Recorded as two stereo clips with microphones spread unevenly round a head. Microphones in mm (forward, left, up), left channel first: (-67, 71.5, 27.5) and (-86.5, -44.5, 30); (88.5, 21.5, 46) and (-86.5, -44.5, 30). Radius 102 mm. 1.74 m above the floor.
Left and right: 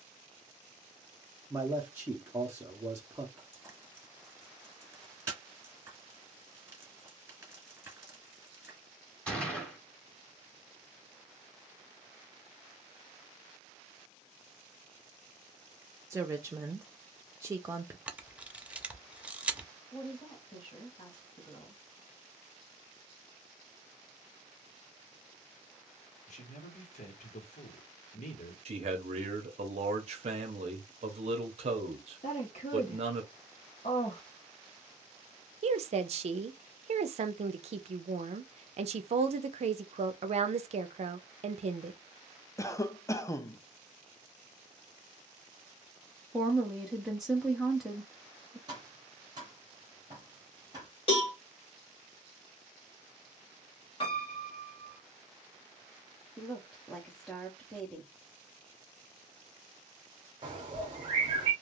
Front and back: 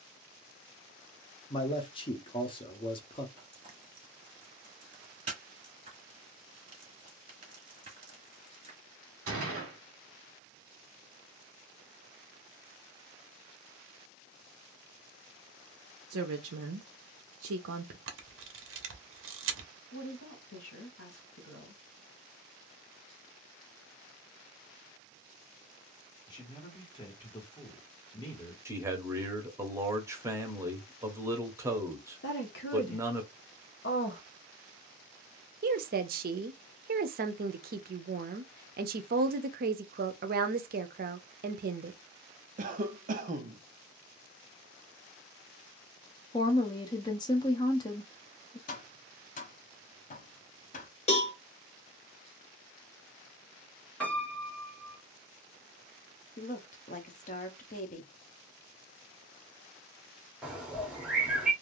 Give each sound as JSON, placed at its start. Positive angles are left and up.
{"t": 1.5, "sound": "a man speaking", "azimuth_deg": -30, "distance_m": 0.6}
{"t": 3.4, "sound": "frying", "azimuth_deg": -130, "distance_m": 1.6}
{"t": 9.3, "sound": "a gunshot", "azimuth_deg": 160, "distance_m": 1.7}
{"t": 16.1, "sound": "a woman speaking", "azimuth_deg": -165, "distance_m": 0.6}
{"t": 18.1, "sound": "a camera shutter", "azimuth_deg": 180, "distance_m": 0.8}
{"t": 19.9, "sound": "a woman speaking", "azimuth_deg": 15, "distance_m": 1.2}
{"t": 26.3, "sound": "a man speaking", "azimuth_deg": 85, "distance_m": 1.4}
{"t": 28.6, "sound": "a man speaking", "azimuth_deg": -80, "distance_m": 0.8}
{"t": 32.2, "sound": "a woman speaking", "azimuth_deg": 40, "distance_m": 1.0}
{"t": 35.6, "sound": "a woman speaking", "azimuth_deg": -115, "distance_m": 0.5}
{"t": 42.6, "sound": "a cough", "azimuth_deg": 150, "distance_m": 0.5}
{"t": 46.3, "sound": "a woman speaking", "azimuth_deg": -15, "distance_m": 0.6}
{"t": 48.7, "sound": "tapping", "azimuth_deg": -30, "distance_m": 0.8}
{"t": 51.1, "sound": "a cowbell", "azimuth_deg": 55, "distance_m": 0.8}
{"t": 54.0, "sound": "a piano", "azimuth_deg": 95, "distance_m": 1.1}
{"t": 56.4, "sound": "a woman speaking", "azimuth_deg": -5, "distance_m": 0.6}
{"t": 60.4, "sound": "a bird", "azimuth_deg": -70, "distance_m": 0.8}